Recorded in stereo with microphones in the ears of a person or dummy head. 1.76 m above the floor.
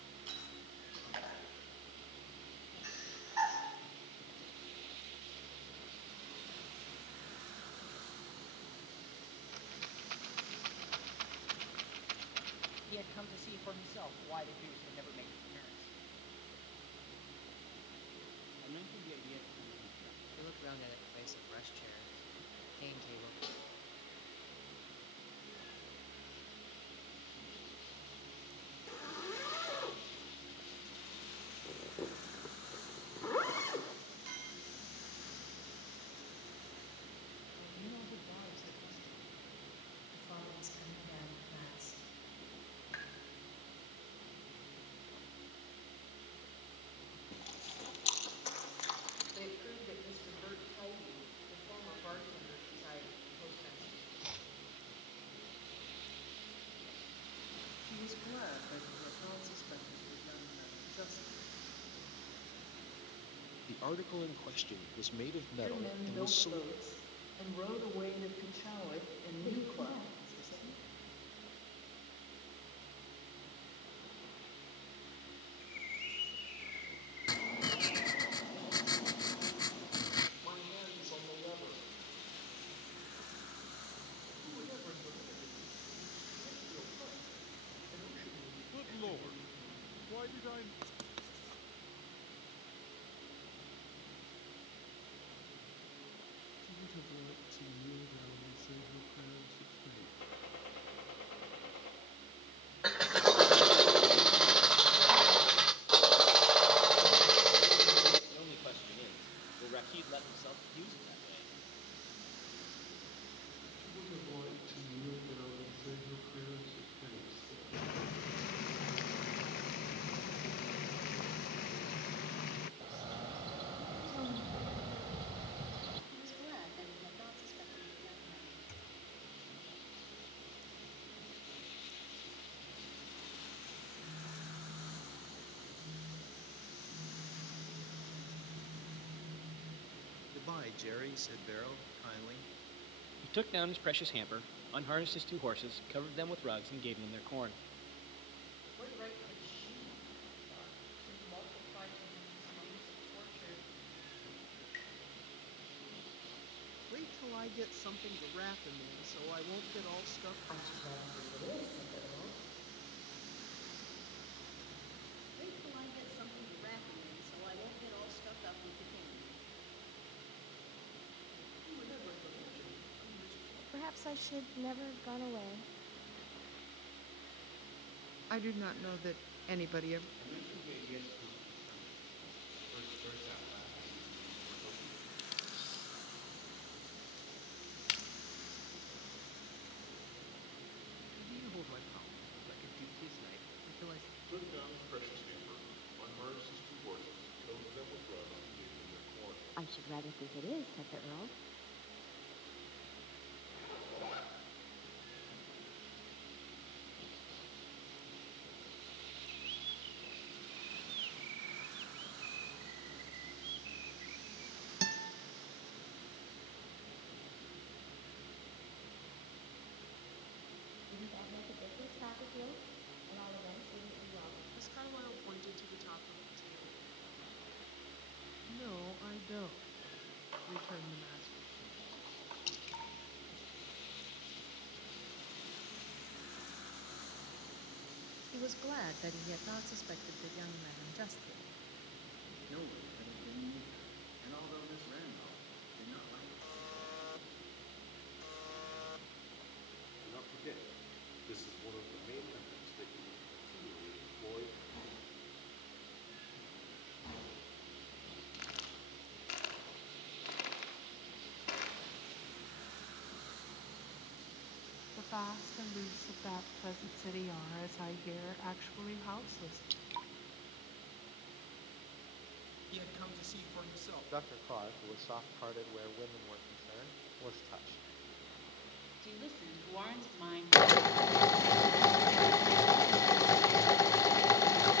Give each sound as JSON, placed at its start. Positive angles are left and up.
{"t": 0.3, "sound": "a door slam", "side_deg": -35, "distance_m": 9.5}
{"t": 2.8, "sound": "breathing", "side_deg": -15, "distance_m": 8.5}
{"t": 9.5, "sound": "a rattle", "side_deg": -50, "distance_m": 1.7}
{"t": 12.9, "sound": "a man speaking", "side_deg": 15, "distance_m": 2.0}
{"t": 18.6, "sound": "a man speaking", "side_deg": -40, "distance_m": 1.1}
{"t": 20.4, "sound": "a man speaking", "side_deg": 70, "distance_m": 1.5}
{"t": 23.4, "sound": "a snare drum", "side_deg": 35, "distance_m": 6.0}
{"t": 28.9, "sound": "a zipper", "side_deg": 15, "distance_m": 1.8}
{"t": 34.3, "sound": "a clink", "side_deg": -55, "distance_m": 2.0}
{"t": 37.6, "sound": "a woman speaking", "side_deg": 70, "distance_m": 3.5}
{"t": 40.1, "sound": "a woman speaking", "side_deg": 50, "distance_m": 8.5}
{"t": 42.9, "sound": "tapping", "side_deg": 15, "distance_m": 3.5}
{"t": 47.3, "sound": "chewing", "side_deg": 35, "distance_m": 3.5}
{"t": 49.3, "sound": "a woman speaking", "side_deg": 15, "distance_m": 7.5}
{"t": 54.2, "sound": "chopping", "side_deg": -10, "distance_m": 0.9}
{"t": 57.9, "sound": "a woman speaking", "side_deg": 50, "distance_m": 3.0}
{"t": 63.7, "sound": "a man speaking", "side_deg": 40, "distance_m": 0.8}
{"t": 65.6, "sound": "a woman speaking", "side_deg": 20, "distance_m": 4.0}
{"t": 69.4, "sound": "a woman speaking", "side_deg": 90, "distance_m": 4.0}
{"t": 75.6, "sound": "a bird", "side_deg": 55, "distance_m": 6.0}
{"t": 77.3, "sound": "writing", "side_deg": 20, "distance_m": 0.7}
{"t": 80.4, "sound": "a woman speaking", "side_deg": 30, "distance_m": 7.5}
{"t": 84.4, "sound": "a man speaking", "side_deg": -15, "distance_m": 6.5}
{"t": 88.7, "sound": "a man speaking", "side_deg": 50, "distance_m": 0.5}
{"t": 90.8, "sound": "writing", "side_deg": -35, "distance_m": 0.8}
{"t": 96.6, "sound": "a woman speaking", "side_deg": 85, "distance_m": 1.7}
{"t": 100.2, "sound": "a gunshot", "side_deg": 80, "distance_m": 4.0}
{"t": 102.8, "sound": "a drill", "side_deg": -5, "distance_m": 0.6}
{"t": 108.3, "sound": "a man speaking", "side_deg": 40, "distance_m": 2.0}
{"t": 113.8, "sound": "a woman speaking", "side_deg": -5, "distance_m": 6.5}
{"t": 117.7, "sound": "boiling", "side_deg": 45, "distance_m": 0.6}
{"t": 122.8, "sound": "a bird", "side_deg": -20, "distance_m": 1.7}
{"t": 126.1, "sound": "a woman speaking", "side_deg": -20, "distance_m": 5.5}
{"t": 128.7, "sound": "a thud", "side_deg": 60, "distance_m": 3.0}
{"t": 133.8, "sound": "a phone buzzing", "side_deg": -85, "distance_m": 4.0}
{"t": 140.3, "sound": "a man speaking", "side_deg": -60, "distance_m": 1.0}
{"t": 143.2, "sound": "a man speaking", "side_deg": -35, "distance_m": 0.6}
{"t": 148.8, "sound": "a woman speaking", "side_deg": 10, "distance_m": 7.5}
{"t": 154.7, "sound": "tapping", "side_deg": 75, "distance_m": 6.0}
{"t": 156.9, "sound": "a woman speaking", "side_deg": -70, "distance_m": 0.6}
{"t": 160.5, "sound": "a woman speaking", "side_deg": 25, "distance_m": 7.0}
{"t": 165.3, "sound": "a woman speaking", "side_deg": -60, "distance_m": 3.5}
{"t": 171.7, "sound": "a man speaking", "side_deg": -45, "distance_m": 7.0}
{"t": 173.7, "sound": "a woman speaking", "side_deg": -20, "distance_m": 0.8}
{"t": 178.3, "sound": "a woman speaking", "side_deg": -55, "distance_m": 0.6}
{"t": 180.2, "sound": "a man speaking", "side_deg": -40, "distance_m": 5.5}
{"t": 185.2, "sound": "tape being pulled", "side_deg": 35, "distance_m": 1.7}
{"t": 191.2, "sound": "a man speaking", "side_deg": -55, "distance_m": 1.2}
{"t": 194.2, "sound": "a man speaking", "side_deg": -25, "distance_m": 6.0}
{"t": 199.6, "sound": "a woman speaking", "side_deg": 5, "distance_m": 0.7}
{"t": 203.5, "sound": "a zipper", "side_deg": 45, "distance_m": 5.5}
{"t": 209.2, "sound": "a bird", "side_deg": -20, "distance_m": 1.4}
{"t": 214.8, "sound": "a guitar", "side_deg": -50, "distance_m": 1.7}
{"t": 220.9, "sound": "a woman speaking", "side_deg": -50, "distance_m": 3.0}
{"t": 224.6, "sound": "a woman speaking", "side_deg": -90, "distance_m": 3.0}
{"t": 228.5, "sound": "a woman speaking", "side_deg": -10, "distance_m": 1.2}
{"t": 230.3, "sound": "a running tap", "side_deg": -35, "distance_m": 5.0}
{"t": 232.5, "sound": "dripping", "side_deg": 75, "distance_m": 6.0}
{"t": 238.3, "sound": "a woman speaking", "side_deg": -55, "distance_m": 1.2}
{"t": 242.5, "sound": "a man speaking", "side_deg": -80, "distance_m": 3.0}
{"t": 246.4, "sound": "a buzzer", "side_deg": 85, "distance_m": 0.6}
{"t": 250.1, "sound": "a man speaking", "side_deg": 15, "distance_m": 4.0}
{"t": 254.7, "sound": "knocking", "side_deg": 25, "distance_m": 8.5}
{"t": 258.3, "sound": "a crack", "side_deg": 60, "distance_m": 4.5}
{"t": 265.0, "sound": "a woman speaking", "side_deg": 10, "distance_m": 1.5}
{"t": 269.7, "sound": "dripping", "side_deg": -20, "distance_m": 0.7}
{"t": 272.7, "sound": "a man speaking", "side_deg": -85, "distance_m": 3.0}
{"t": 274.1, "sound": "a man speaking", "side_deg": -25, "distance_m": 1.2}
{"t": 279.0, "sound": "a woman speaking", "side_deg": -5, "distance_m": 5.0}
{"t": 280.5, "sound": "a drill", "side_deg": 20, "distance_m": 0.5}